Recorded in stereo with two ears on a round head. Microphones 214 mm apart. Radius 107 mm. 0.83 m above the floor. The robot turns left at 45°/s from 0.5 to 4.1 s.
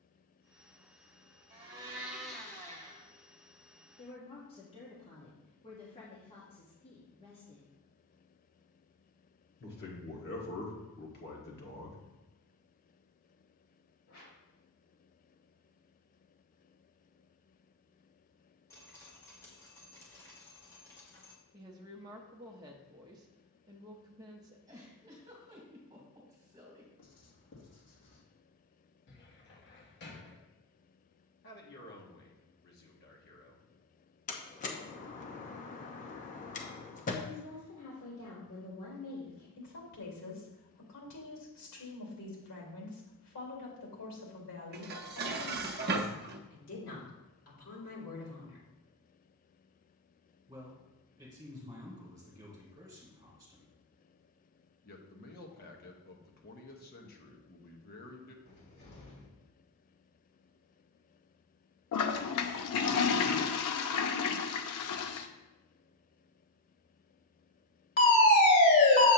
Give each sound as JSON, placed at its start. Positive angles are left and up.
{"t": 1.5, "sound": "a blender", "azimuth_deg": -145, "distance_m": 1.4}
{"t": 4.0, "sound": "a woman speaking", "side_deg": 30, "distance_m": 1.2}
{"t": 9.6, "sound": "a man speaking", "side_deg": 40, "distance_m": 1.7}
{"t": 14.1, "sound": "a whoosh", "side_deg": 75, "distance_m": 3.0}
{"t": 18.7, "sound": "dripping", "side_deg": 10, "distance_m": 1.9}
{"t": 21.5, "sound": "a woman speaking", "side_deg": -15, "distance_m": 0.7}
{"t": 24.7, "sound": "a giggle", "side_deg": -15, "distance_m": 2.0}
{"t": 27.0, "sound": "writing", "side_deg": 50, "distance_m": 1.7}
{"t": 29.1, "sound": "a cupboard door", "side_deg": 50, "distance_m": 1.4}
{"t": 31.4, "sound": "a man speaking", "side_deg": 45, "distance_m": 1.3}
{"t": 34.3, "sound": "a door slam", "side_deg": 35, "distance_m": 0.9}
{"t": 37.2, "sound": "a woman speaking", "side_deg": 65, "distance_m": 2.0}
{"t": 39.6, "sound": "a woman speaking", "side_deg": 80, "distance_m": 3.0}
{"t": 44.7, "sound": "dishes clattering", "side_deg": -40, "distance_m": 0.6}
{"t": 46.5, "sound": "a woman speaking", "side_deg": 70, "distance_m": 2.5}
{"t": 50.5, "sound": "a man speaking", "side_deg": -15, "distance_m": 2.5}
{"t": 54.8, "sound": "a man speaking", "side_deg": 40, "distance_m": 1.1}
{"t": 58.5, "sound": "a cupboard door", "side_deg": 45, "distance_m": 2.0}
{"t": 61.9, "sound": "a toilet flushing", "side_deg": 70, "distance_m": 0.7}
{"t": 68.0, "sound": "a fire alarm", "side_deg": 40, "distance_m": 2.0}